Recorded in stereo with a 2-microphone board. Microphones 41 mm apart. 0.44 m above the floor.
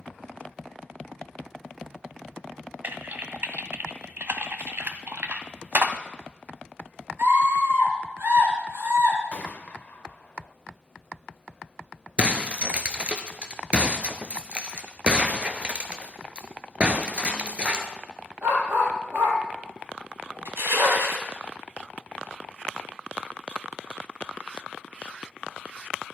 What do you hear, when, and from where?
2.8 s typing on a keyboard: 55° right (ahead or behind), 0.9 m
7.2 s a scream: 80° right, 5.5 m
9.3 s a gunshot: 45° left (ahead or behind), 0.8 m
12.2 s breaking glass: 35° right (ahead or behind), 1.1 m
18.4 s a dog barking: 70° right (ahead or behind), 5.5 m
20.4 s crushing: 75° right (ahead or behind), 2.5 m